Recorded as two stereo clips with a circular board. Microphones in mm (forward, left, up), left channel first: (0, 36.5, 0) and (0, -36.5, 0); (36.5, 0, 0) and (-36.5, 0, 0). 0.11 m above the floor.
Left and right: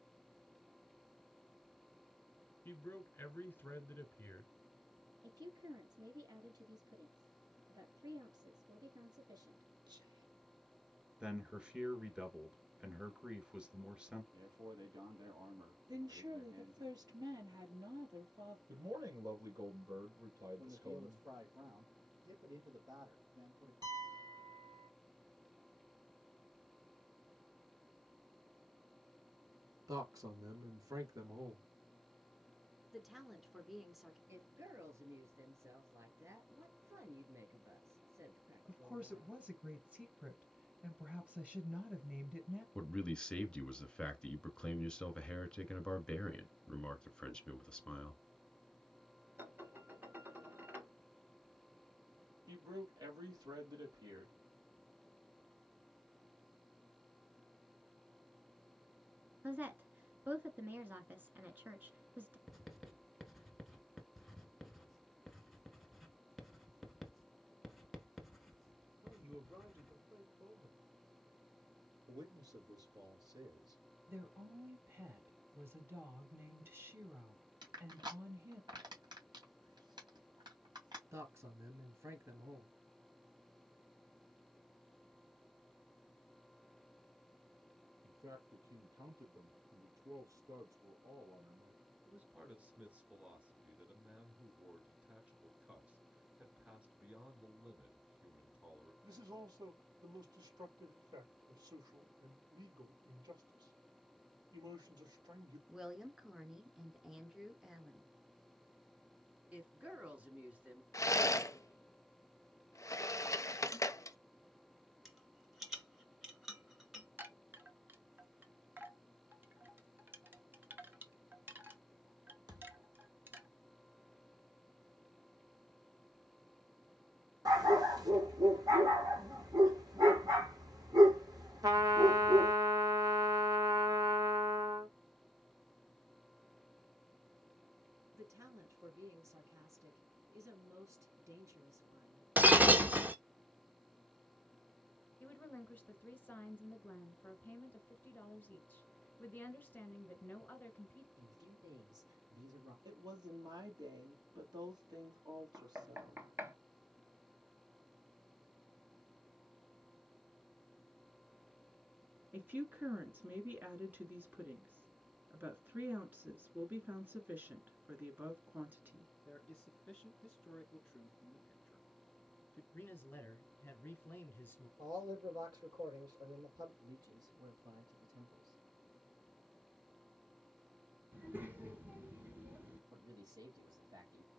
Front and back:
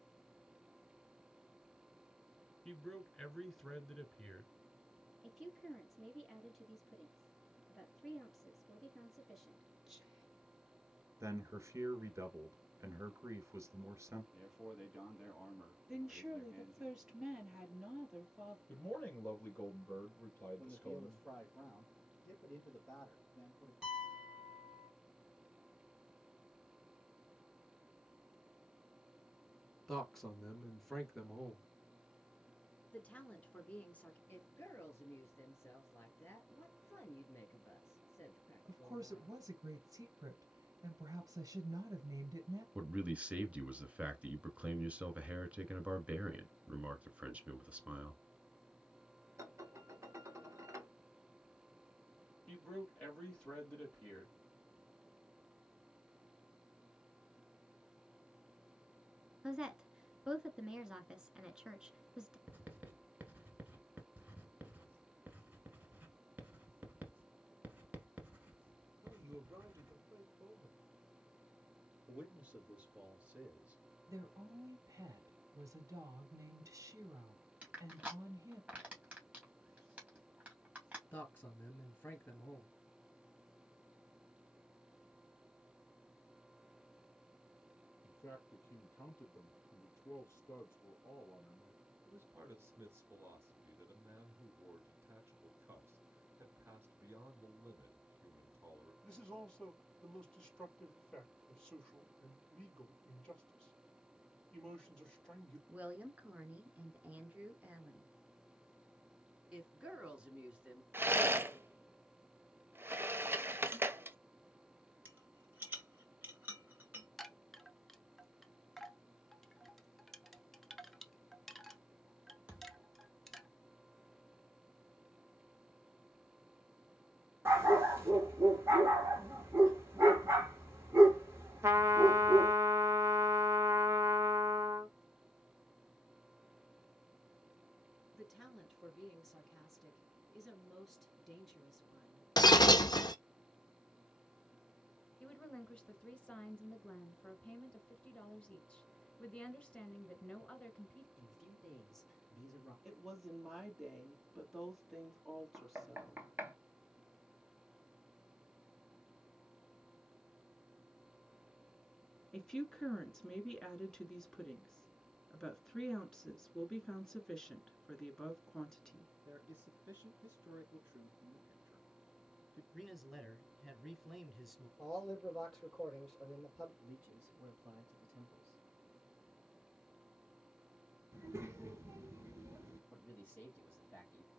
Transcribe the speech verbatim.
He broke every thread that appeared. A few currants may be added to these puddings. About three ounces will be found sufficient. Then her fear redoubled, and her grief was the more simple. Therefore they donned their armor. Then surely the first man had no other father. Good morning, lovely golden bird, replied when the scullion. When the tail is fried brown, dip it into the batter, then put it... Thocks on them and frank them all. The talent for being sarcastic. If girls amused themselves like that, what fun you'd make of us, said the practical. Of course, it was a great secret, and perhaps I should not have named it Nep. What really saved you was the fact that you proclaimed yourself a heretic and a barbarian, remarked the Frenchman with a smile. He broke every thread that appeared. Cosette, both at the mayor's office and at church, was... You arrived at the right moment. A witness of this fall says, their only pet was a dog named Shiro, and on him... Thocks on them and frank them all. In fact, the king counted them, and the twelve studs were all on her neck. It was part of Smith's philosophy that a man who wore detachable cuffs had passed beyond the limit of human tolerance. This is also the most destructive effect of social and legal injustice. Emotions are strangulated. William Carney and Andrew Allen. If girls amuse them... The talent for being sarcastic is a most dangerous one. He would relinquish the three signs in the glen for a payment of fifty dollars each, with the understanding that no other compete. In a few days, these arrive. It was in my day, but those things alter so. A few currants may be added to these puddings. About three ounces will be found sufficient for the above quantity. There is sufficient historical truth in the picture. Rena's letter had reflamed his small... All LibriVox recordings are in the pub. Leeches were applied to the temples. What really saved you was the fact that you...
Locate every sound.
2.6 s a man speaking: 85° left, 1.4 m
5.2 s a woman speaking: 90° right, 2.5 m
9.9 s whispering: 95° right, 4 m
11.2 s a man speaking: 160° right, 1.4 m
14.3 s a man speaking: 90° right, 2.5 m
15.9 s a woman speaking: 95° right, 2.5 m
18.7 s a man speaking: 65° right, 2.5 m
20.6 s a man speaking: 80° right, 3 m
23.8 s a piano: 95° right, 3 m
29.9 s a man speaking: 85° right, 2 m
32.9 s a woman speaking: straight ahead, 1.0 m
34.3 s a woman speaking: 50° right, 2.5 m
38.6 s a woman speaking: 160° right, 2 m
42.8 s a man speaking: 145° left, 1.1 m
49.4 s dishes clattering: 145° right, 1.4 m
52.5 s a man speaking: 75° right, 3.5 m
59.4 s a woman speaking: 110° right, 1.1 m
62.5 s writing: 175° left, 1.4 m
69.0 s a man speaking: 135° right, 2 m
72.1 s a man speaking: 105° right, 2.5 m
74.1 s a woman speaking: 145° right, 1.9 m
77.6 s crushing: 105° right, 2.5 m
81.1 s a man speaking: 55° right, 2.5 m
88.0 s a man speaking: 55° right, 3 m
92.0 s a man speaking: 155° right, 2 m
99.0 s a man speaking: 75° right, 3.5 m
105.7 s a woman speaking: 165° right, 1.1 m
109.5 s a woman speaking: 125° right, 1.4 m
110.9 s a rattle: 125° left, 0.6 m
115.0 s a rattle: 175° right, 1.7 m
117.2 s a chime: 85° right, 0.9 m
122.5 s a thud: 105° right, 2.5 m
127.5 s a dog barking: 120° right, 1.8 m
131.6 s a trumpet: 125° right, 1.2 m
138.1 s a woman speaking: 85° right, 2 m
142.4 s breaking glass: 20° right, 0.6 m
145.2 s a woman speaking: 60° left, 1.2 m
151.2 s a man speaking: 85° right, 3 m
152.8 s a woman speaking: 90° right, 2.5 m
155.5 s knocking: 130° right, 1.0 m
162.3 s a woman speaking: 70° right, 1.2 m
169.2 s a man speaking: 160° left, 1.7 m
172.7 s a man speaking: 90° left, 1.2 m
174.8 s a man speaking: 85° right, 4 m
176.8 s a man speaking: 100° right, 3 m
181.1 s a child speaking: 145° right, 1.7 m
182.9 s a man speaking: 70° right, 3.5 m